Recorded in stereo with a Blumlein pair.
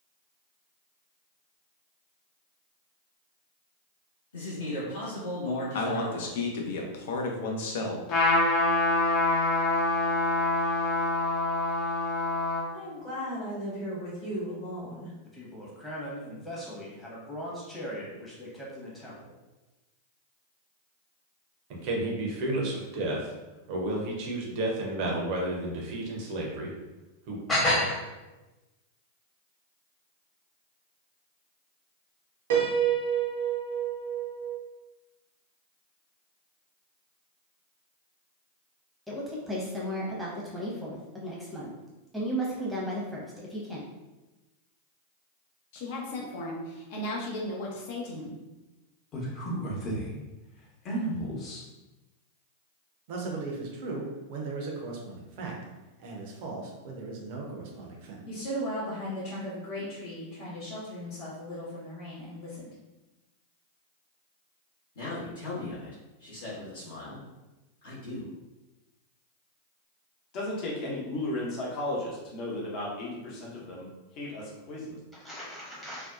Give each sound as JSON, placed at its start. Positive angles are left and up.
{"t": 4.3, "sound": "a man speaking", "azimuth_deg": 60, "distance_m": 1.2}
{"t": 5.7, "sound": "a man speaking", "azimuth_deg": 55, "distance_m": 0.5}
{"t": 8.1, "sound": "a trumpet", "azimuth_deg": 35, "distance_m": 0.6}
{"t": 12.7, "sound": "a woman speaking", "azimuth_deg": 35, "distance_m": 1.1}
{"t": 15.2, "sound": "a man speaking", "azimuth_deg": 5, "distance_m": 0.9}
{"t": 21.7, "sound": "a man speaking", "azimuth_deg": -45, "distance_m": 0.6}
{"t": 27.5, "sound": "dishes clattering", "azimuth_deg": 15, "distance_m": 0.9}
{"t": 32.5, "sound": "a piano", "azimuth_deg": -55, "distance_m": 0.5}
{"t": 39.1, "sound": "a woman speaking", "azimuth_deg": -5, "distance_m": 0.8}
{"t": 45.7, "sound": "a woman speaking", "azimuth_deg": 50, "distance_m": 0.6}
{"t": 49.1, "sound": "a man speaking", "azimuth_deg": 30, "distance_m": 0.9}
{"t": 53.1, "sound": "a man speaking", "azimuth_deg": -45, "distance_m": 0.5}
{"t": 58.3, "sound": "a woman speaking", "azimuth_deg": 40, "distance_m": 0.8}
{"t": 65.0, "sound": "a man speaking", "azimuth_deg": 55, "distance_m": 1.0}
{"t": 70.3, "sound": "a man speaking", "azimuth_deg": 40, "distance_m": 0.9}
{"t": 75.1, "sound": "crumpling", "azimuth_deg": 5, "distance_m": 0.9}